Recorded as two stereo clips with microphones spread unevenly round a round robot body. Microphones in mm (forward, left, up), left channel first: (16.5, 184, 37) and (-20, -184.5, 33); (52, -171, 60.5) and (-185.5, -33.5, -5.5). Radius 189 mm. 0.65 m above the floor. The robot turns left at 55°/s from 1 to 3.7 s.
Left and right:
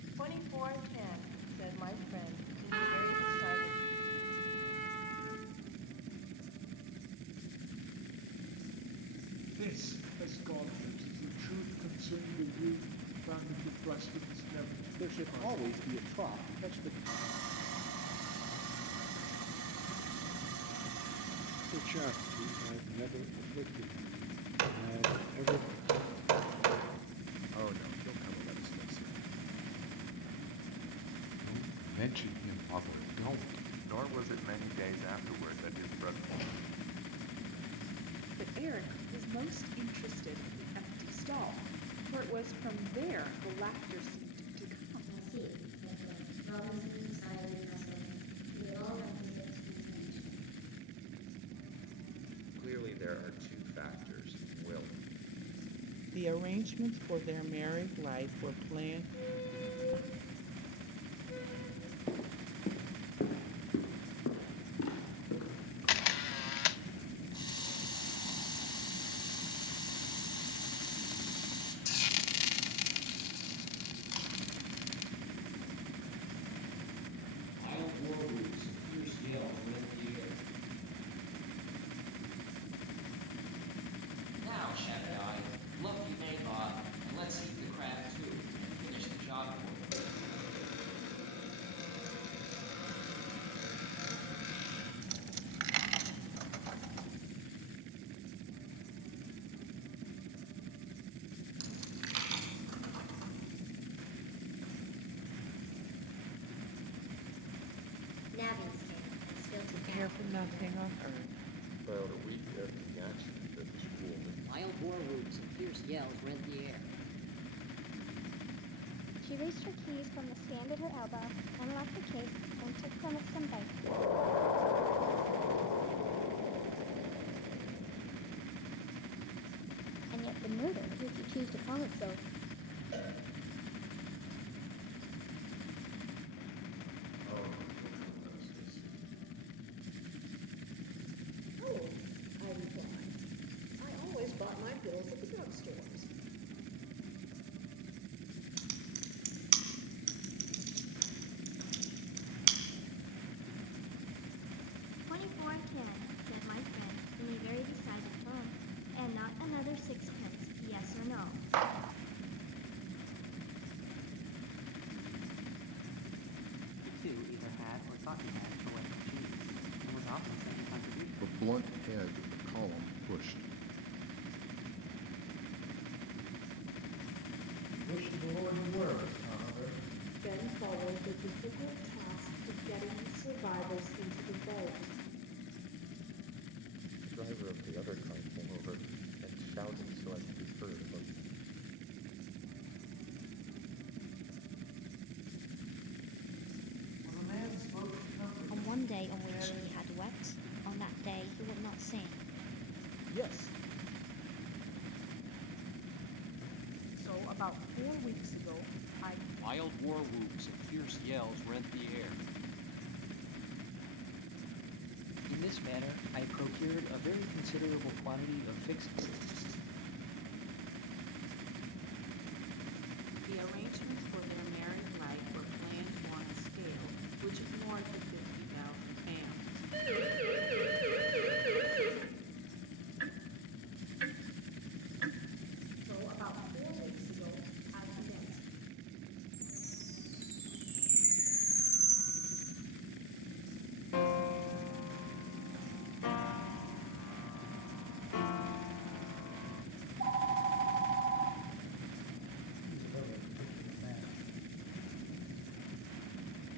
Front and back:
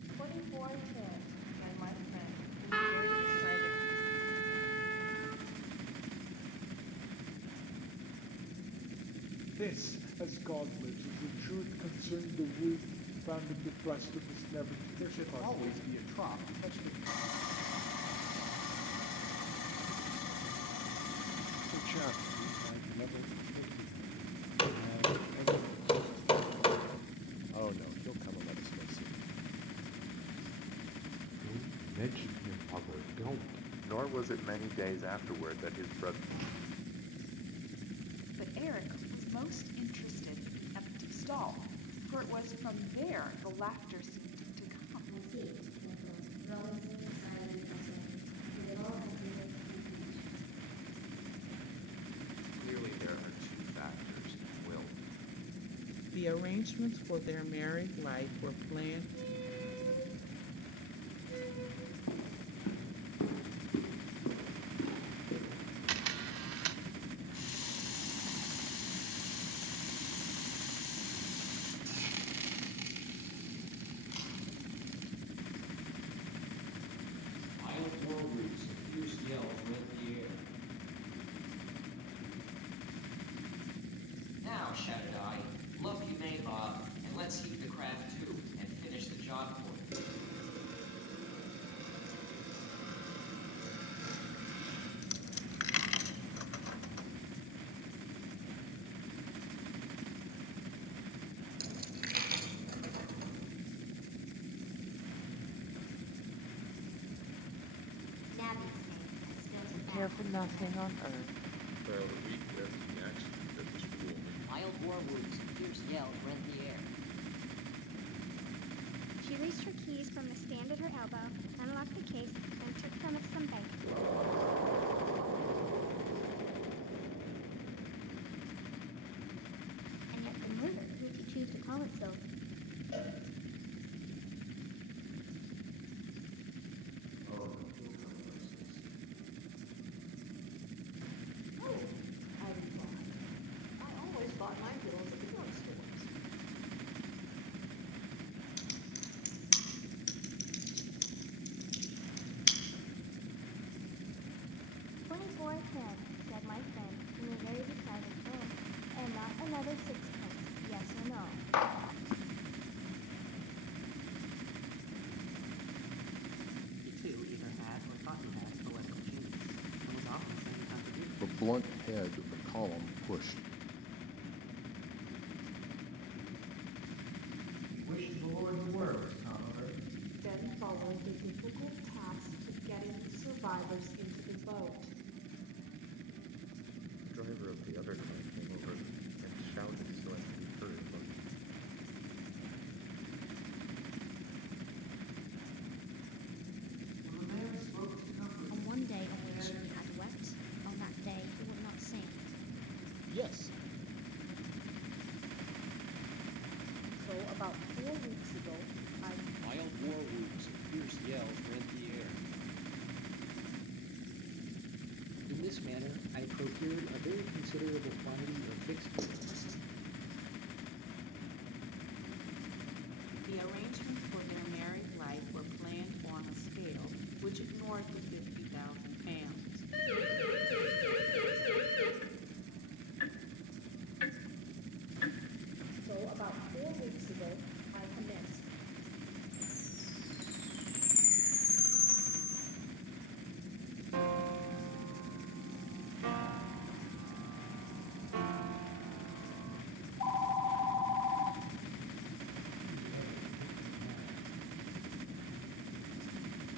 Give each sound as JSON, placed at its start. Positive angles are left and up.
{"t": 0.2, "sound": "a woman speaking", "azimuth_deg": 50, "distance_m": 2.5}
{"t": 2.7, "sound": "a trumpet", "azimuth_deg": -115, "distance_m": 5.0}
{"t": 9.6, "sound": "a man speaking", "azimuth_deg": -125, "distance_m": 1.6}
{"t": 15.0, "sound": "a man speaking", "azimuth_deg": -25, "distance_m": 1.2}
{"t": 17.1, "sound": "sawing", "azimuth_deg": -45, "distance_m": 0.6}
{"t": 21.7, "sound": "a man speaking", "azimuth_deg": -30, "distance_m": 1.1}
{"t": 24.6, "sound": "hammering", "azimuth_deg": -105, "distance_m": 2.5}
{"t": 27.5, "sound": "a man speaking", "azimuth_deg": -95, "distance_m": 0.5}
{"t": 31.4, "sound": "a man speaking", "azimuth_deg": 75, "distance_m": 2.0}
{"t": 33.9, "sound": "a man speaking", "azimuth_deg": -115, "distance_m": 1.4}
{"t": 36.3, "sound": "a whoosh", "azimuth_deg": 100, "distance_m": 5.0}
{"t": 38.4, "sound": "a woman speaking", "azimuth_deg": -30, "distance_m": 1.7}
{"t": 45.1, "sound": "a woman speaking", "azimuth_deg": 30, "distance_m": 9.5}
{"t": 52.6, "sound": "a man speaking", "azimuth_deg": -35, "distance_m": 2.5}
{"t": 56.1, "sound": "a woman speaking", "azimuth_deg": -55, "distance_m": 0.7}
{"t": 59.1, "sound": "a squeak", "azimuth_deg": 140, "distance_m": 7.0}
{"t": 62.1, "sound": "footsteps", "azimuth_deg": 5, "distance_m": 3.0}
{"t": 65.9, "sound": "a camera shutter", "azimuth_deg": 110, "distance_m": 0.7}
{"t": 67.3, "sound": "a running tap", "azimuth_deg": 5, "distance_m": 3.0}
{"t": 71.8, "sound": "frying", "azimuth_deg": 75, "distance_m": 1.4}
{"t": 74.1, "sound": "a camera shutter", "azimuth_deg": 45, "distance_m": 5.0}
{"t": 77.5, "sound": "a man speaking", "azimuth_deg": 15, "distance_m": 8.0}
{"t": 84.4, "sound": "a man speaking", "azimuth_deg": -20, "distance_m": 7.5}
{"t": 89.9, "sound": "a dropped coin", "azimuth_deg": 65, "distance_m": 6.0}
{"t": 95.0, "sound": "a dropped coin", "azimuth_deg": -70, "distance_m": 1.3}
{"t": 101.6, "sound": "a dropped coin", "azimuth_deg": -150, "distance_m": 3.5}
{"t": 108.3, "sound": "a woman speaking", "azimuth_deg": 20, "distance_m": 3.5}
{"t": 109.7, "sound": "a woman speaking", "azimuth_deg": -125, "distance_m": 0.9}
{"t": 111.9, "sound": "a man speaking", "azimuth_deg": -175, "distance_m": 3.0}
{"t": 114.4, "sound": "a man speaking", "azimuth_deg": -30, "distance_m": 1.6}
{"t": 119.2, "sound": "a woman speaking", "azimuth_deg": 165, "distance_m": 1.0}
{"t": 123.8, "sound": "an explosion", "azimuth_deg": 100, "distance_m": 3.0}
{"t": 130.1, "sound": "a woman speaking", "azimuth_deg": 5, "distance_m": 1.4}
{"t": 132.9, "sound": "a cowbell", "azimuth_deg": -30, "distance_m": 7.5}
{"t": 137.2, "sound": "a man speaking", "azimuth_deg": 75, "distance_m": 7.0}
{"t": 141.6, "sound": "a woman speaking", "azimuth_deg": -30, "distance_m": 3.0}
{"t": 148.6, "sound": "typing on a keyboard", "azimuth_deg": -85, "distance_m": 3.0}
{"t": 155.1, "sound": "a woman speaking", "azimuth_deg": 65, "distance_m": 1.2}
{"t": 161.5, "sound": "a gunshot", "azimuth_deg": -55, "distance_m": 0.7}
{"t": 166.8, "sound": "a man speaking", "azimuth_deg": 125, "distance_m": 1.3}
{"t": 171.2, "sound": "a man speaking", "azimuth_deg": -115, "distance_m": 1.0}
{"t": 177.7, "sound": "a man speaking", "azimuth_deg": 150, "distance_m": 5.0}
{"t": 180.2, "sound": "a woman speaking", "azimuth_deg": 150, "distance_m": 2.5}
{"t": 187.1, "sound": "a man speaking", "azimuth_deg": -175, "distance_m": 3.0}
{"t": 197.1, "sound": "a man speaking", "azimuth_deg": 115, "distance_m": 5.5}
{"t": 198.5, "sound": "a woman speaking", "azimuth_deg": 25, "distance_m": 0.6}
{"t": 203.1, "sound": "a man speaking", "azimuth_deg": 160, "distance_m": 0.6}
{"t": 207.0, "sound": "a woman speaking", "azimuth_deg": 90, "distance_m": 1.1}
{"t": 209.4, "sound": "a man speaking", "azimuth_deg": 105, "distance_m": 0.8}
{"t": 215.3, "sound": "a man speaking", "azimuth_deg": 105, "distance_m": 1.1}
{"t": 219.0, "sound": "writing", "azimuth_deg": -135, "distance_m": 3.0}
{"t": 223.3, "sound": "a woman speaking", "azimuth_deg": -50, "distance_m": 2.5}
{"t": 229.7, "sound": "a siren", "azimuth_deg": -25, "distance_m": 5.5}
{"t": 232.0, "sound": "ticking", "azimuth_deg": -55, "distance_m": 1.6}
{"t": 235.8, "sound": "a woman speaking", "azimuth_deg": -150, "distance_m": 3.5}
{"t": 239.3, "sound": "a chime", "azimuth_deg": -25, "distance_m": 9.5}
{"t": 243.9, "sound": "a piano", "azimuth_deg": 125, "distance_m": 0.7}
{"t": 249.8, "sound": "a phone ringing", "azimuth_deg": -30, "distance_m": 2.0}
{"t": 252.7, "sound": "a man speaking", "azimuth_deg": 115, "distance_m": 3.5}